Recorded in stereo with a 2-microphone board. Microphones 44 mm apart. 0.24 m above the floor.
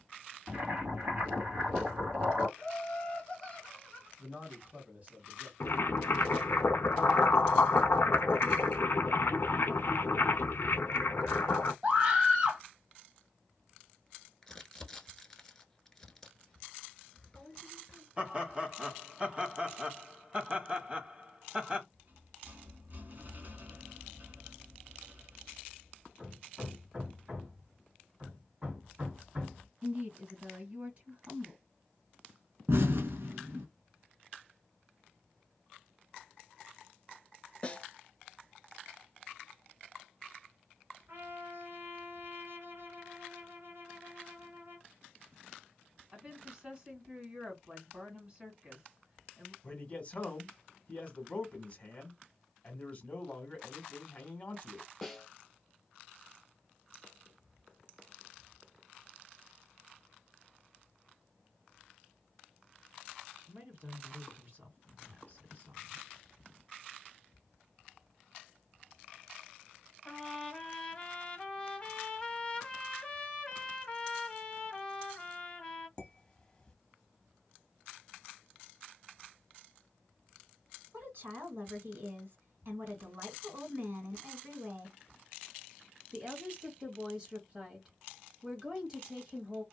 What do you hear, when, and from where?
0.5 s boiling: 45° right (ahead or behind), 1.8 m
2.6 s laughter: 30° left (ahead or behind), 1.7 m
4.2 s a man speaking: 35° right (ahead or behind), 1.4 m
5.6 s boiling: 65° left (ahead or behind), 0.5 m
11.8 s a scream: 25° right (ahead or behind), 1.1 m
14.4 s crumpling: 15° left (ahead or behind), 0.7 m
18.2 s laughter: 30° right (ahead or behind), 1.1 m
21.9 s a rattle: 50° right (ahead or behind), 0.8 m
26.2 s hammering: 25° right (ahead or behind), 1.4 m
29.8 s a woman speaking: 30° right (ahead or behind), 1.9 m
32.7 s an explosion: 70° right (ahead or behind), 0.9 m
37.6 s a snare drum: 30° left (ahead or behind), 0.7 m
41.1 s a trumpet: 65° right (ahead or behind), 1.2 m
46.1 s a woman speaking: 30° right (ahead or behind), 2.0 m
49.6 s a man speaking: 30° left (ahead or behind), 1.3 m
55.0 s a snare drum: 5° left (ahead or behind), 0.8 m
63.4 s a man speaking: 50° right (ahead or behind), 2 m
70.0 s a trumpet: 20° left (ahead or behind), 1.1 m
76.0 s dishes clattering: 15° left (ahead or behind), 0.7 m
80.9 s a woman speaking: 60° right (ahead or behind), 1.9 m
86.1 s a woman speaking: 20° right (ahead or behind), 1.0 m